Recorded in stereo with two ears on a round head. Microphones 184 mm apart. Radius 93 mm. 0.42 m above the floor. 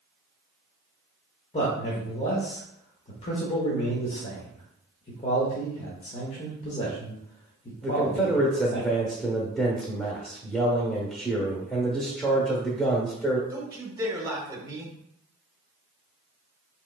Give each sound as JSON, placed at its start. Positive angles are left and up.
{"t": 1.5, "sound": "a man speaking", "side_deg": 30, "distance_m": 1.0}
{"t": 7.8, "sound": "a man speaking", "side_deg": 5, "distance_m": 0.8}
{"t": 13.5, "sound": "a man speaking", "side_deg": -15, "distance_m": 1.0}